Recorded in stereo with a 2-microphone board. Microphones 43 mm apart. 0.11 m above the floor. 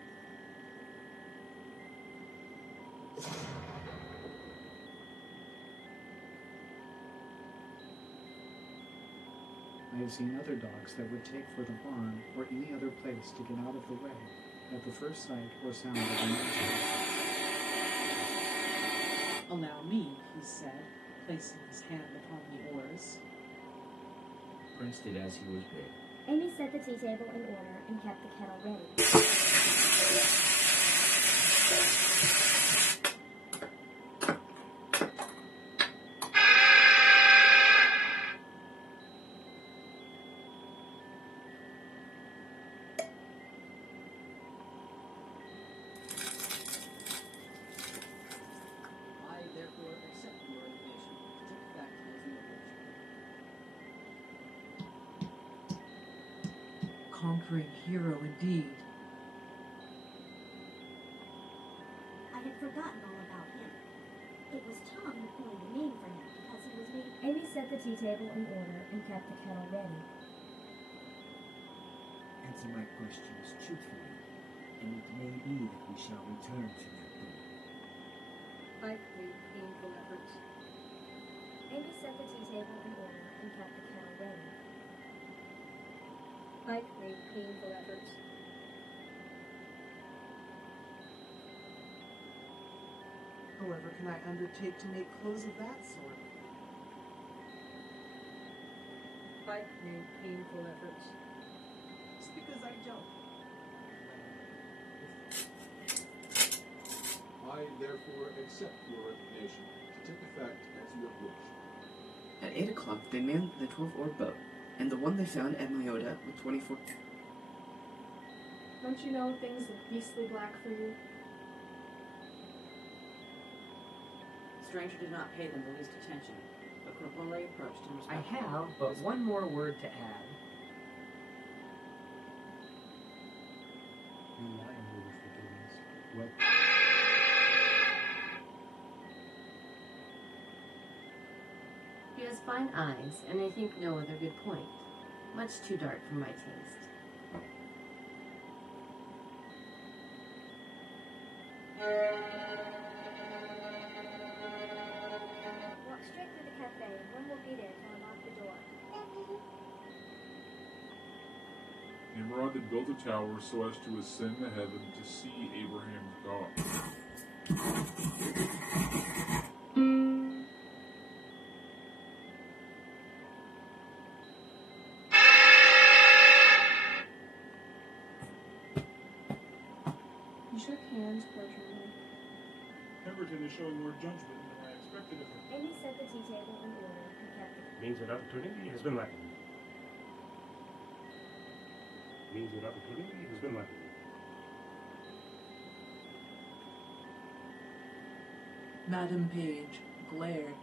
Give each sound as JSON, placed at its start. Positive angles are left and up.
{"t": 3.2, "sound": "an explosion", "side_deg": 40, "distance_m": 1.7}
{"t": 9.9, "sound": "a man speaking", "side_deg": 20, "distance_m": 1.5}
{"t": 15.9, "sound": "a blender", "side_deg": 25, "distance_m": 2.5}
{"t": 19.5, "sound": "a woman speaking", "side_deg": 20, "distance_m": 1.8}
{"t": 24.6, "sound": "a man speaking", "side_deg": 30, "distance_m": 2.0}
{"t": 26.3, "sound": "a woman speaking", "side_deg": 25, "distance_m": 1.4}
{"t": 29.0, "sound": "frying", "side_deg": 60, "distance_m": 0.7}
{"t": 33.0, "sound": "chopping", "side_deg": 45, "distance_m": 1.2}
{"t": 36.3, "sound": "an alarm", "side_deg": -15, "distance_m": 1.1}
{"t": 43.0, "sound": "dishes clattering", "side_deg": -5, "distance_m": 1.1}
{"t": 46.0, "sound": "a crack", "side_deg": -10, "distance_m": 1.3}
{"t": 49.2, "sound": "a man speaking", "side_deg": 10, "distance_m": 1.2}
{"t": 54.8, "sound": "tapping", "side_deg": -30, "distance_m": 1.4}
{"t": 57.1, "sound": "a woman speaking", "side_deg": 20, "distance_m": 1.1}
{"t": 62.3, "sound": "a woman speaking", "side_deg": 15, "distance_m": 2.0}
{"t": 67.2, "sound": "a woman speaking", "side_deg": 40, "distance_m": 2.0}
{"t": 72.4, "sound": "a man speaking", "side_deg": -35, "distance_m": 1.3}
{"t": 78.8, "sound": "a woman speaking", "side_deg": -20, "distance_m": 1.1}
{"t": 81.7, "sound": "a woman speaking", "side_deg": -10, "distance_m": 1.3}
{"t": 86.7, "sound": "a woman speaking", "side_deg": 30, "distance_m": 1.8}
{"t": 93.6, "sound": "a woman speaking", "side_deg": 5, "distance_m": 1.2}
{"t": 99.5, "sound": "a woman speaking", "side_deg": 30, "distance_m": 2.0}
{"t": 102.2, "sound": "a woman speaking", "side_deg": -25, "distance_m": 1.7}
{"t": 105.3, "sound": "a camera shutter", "side_deg": 35, "distance_m": 1.2}
{"t": 107.4, "sound": "a man speaking", "side_deg": 0, "distance_m": 1.7}
{"t": 112.4, "sound": "a man speaking", "side_deg": 15, "distance_m": 1.2}
{"t": 116.9, "sound": "a finger snap", "side_deg": -10, "distance_m": 2.5}
{"t": 118.8, "sound": "a woman speaking", "side_deg": -10, "distance_m": 1.4}
{"t": 124.6, "sound": "a woman speaking", "side_deg": -5, "distance_m": 1.4}
{"t": 128.1, "sound": "a man speaking", "side_deg": -20, "distance_m": 1.3}
{"t": 134.3, "sound": "a man speaking", "side_deg": 5, "distance_m": 2.5}
{"t": 136.4, "sound": "an alarm", "side_deg": 40, "distance_m": 1.9}
{"t": 142.2, "sound": "a woman speaking", "side_deg": -30, "distance_m": 1.3}
{"t": 147.3, "sound": "knocking", "side_deg": 40, "distance_m": 1.2}
{"t": 151.8, "sound": "a violin", "side_deg": -45, "distance_m": 1.1}
{"t": 155.8, "sound": "a woman speaking", "side_deg": 25, "distance_m": 1.9}
{"t": 158.9, "sound": "a child speaking", "side_deg": 5, "distance_m": 2.0}
{"t": 162.1, "sound": "a man speaking", "side_deg": 15, "distance_m": 2.0}
{"t": 166.6, "sound": "writing", "side_deg": 45, "distance_m": 1.1}
{"t": 169.8, "sound": "a piano", "side_deg": 25, "distance_m": 1.8}
{"t": 175.1, "sound": "an alarm", "side_deg": -30, "distance_m": 1.1}
{"t": 178.2, "sound": "footsteps", "side_deg": 50, "distance_m": 0.5}
{"t": 180.5, "sound": "a woman speaking", "side_deg": -10, "distance_m": 2.5}
{"t": 183.0, "sound": "a man speaking", "side_deg": 15, "distance_m": 2.0}
{"t": 185.5, "sound": "a woman speaking", "side_deg": 40, "distance_m": 1.3}
{"t": 187.8, "sound": "a man speaking", "side_deg": -20, "distance_m": 1.1}
{"t": 192.3, "sound": "a man speaking", "side_deg": 15, "distance_m": 2.5}
{"t": 198.9, "sound": "a woman speaking", "side_deg": -10, "distance_m": 1.1}